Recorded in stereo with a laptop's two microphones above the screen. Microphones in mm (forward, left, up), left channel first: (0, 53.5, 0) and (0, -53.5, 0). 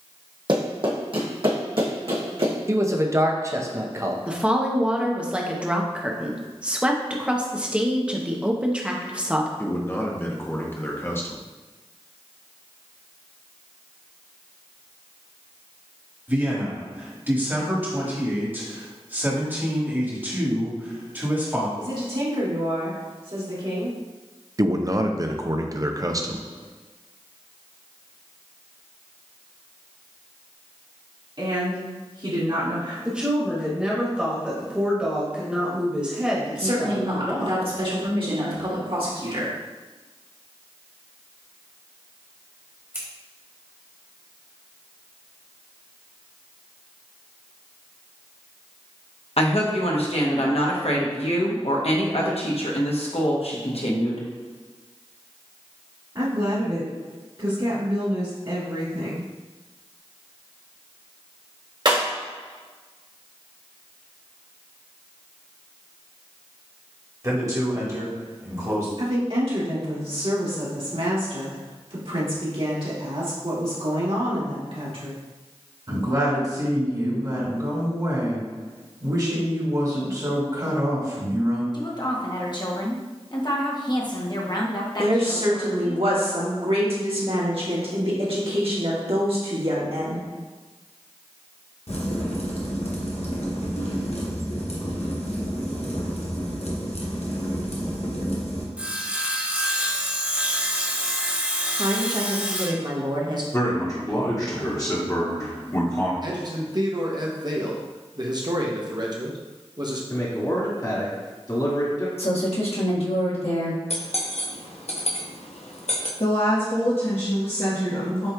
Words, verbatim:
He was of a dark chestnut color. The falling water was like a drop curtain, swept across the stage of the open tract of Sodom. It would not have been according to their custom. Vienna, December twenty-eighth, seventeen eighty-two, to his father. Is it a tinker you are, says the king? It would not have been according to their custom. And he did not know. The children had never thought that the poor dog could not move his head. Certainly not without a special permission of the public prosecutor. I hope you understand that I'm not afraid of you or any other teacher in this school, she continued. I'm glad of it, because Captain Bill knows everything. Then the two entered and closed. Having entered into the service of his master, the prince began to ask what was going on in that country. I'm glad at seeing you, but I'm going away. Wishing you wasn't so cut off from your own. You looked often at her children, and thought how handsome their rounded out There children. Certainly was some great mismanagement in the education of those two young men. I wish I had committed, my lord, as very much obliged to her, said Bernard, when calm. Adjutant Theodore F. Vale, the historian of the regiment, was as to make a word of paddock, deliver it to... So Sir Tristram endured there. The lad's whole attention was centered on the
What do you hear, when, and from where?
0.5 s running footsteps: 50° right (ahead or behind), 1.4 m; by 2.5 s 60° right (ahead or behind), 2.5 m
2.7 s a man speaking: 30° right (ahead or behind), 0.7 m
4.3 s a woman speaking: 10° right (ahead or behind), 0.7 m
9.6 s a man speaking: 20° left (ahead or behind), 0.8 m
16.3 s a man speaking: 15° right (ahead or behind), 1.5 m
21.8 s a woman speaking: 55° right (ahead or behind), 1.9 m
24.6 s a man speaking: 35° right (ahead or behind), 0.5 m
31.4 s a woman speaking: 50° right (ahead or behind), 2 m
33.0 s a woman speaking: 10° right (ahead or behind), 1.1 m
36.6 s a woman speaking: 55° right (ahead or behind), 2.0 m
42.9 s scissors: 20° right (ahead or behind), 1.2 m
49.4 s a woman speaking: 70° left (ahead or behind), 0.9 m
56.1 s a woman speaking: 55° right (ahead or behind), 2 m
61.9 s breaking glass: 45° right (ahead or behind), 1.3 m
67.2 s a man speaking: 35° right (ahead or behind), 1.5 m
69.0 s a woman speaking: 60° right (ahead or behind), 2.0 m
75.9 s a woman speaking: 35° right (ahead or behind), 1.9 m
81.7 s a woman speaking: 45° left (ahead or behind), 1.0 m
85.0 s a woman speaking: 60° right (ahead or behind), 1.6 m
91.9 s a crack: 75° left (ahead or behind), 0.9 m
98.8 s sawing: 10° right (ahead or behind), 0.6 m
101.8 s a woman speaking: 45° right (ahead or behind), 0.8 m
103.5 s a man speaking: 30° left (ahead or behind), 1.0 m
106.2 s a man speaking: 40° right (ahead or behind), 0.7 m
110.1 s a man speaking: 40° left (ahead or behind), 1.9 m
112.2 s a woman speaking: 70° left (ahead or behind), 1.4 m
113.9 s cutlery clinking: 85° left, 0.6 m
116.2 s a woman speaking: 70° left (ahead or behind), 1.2 m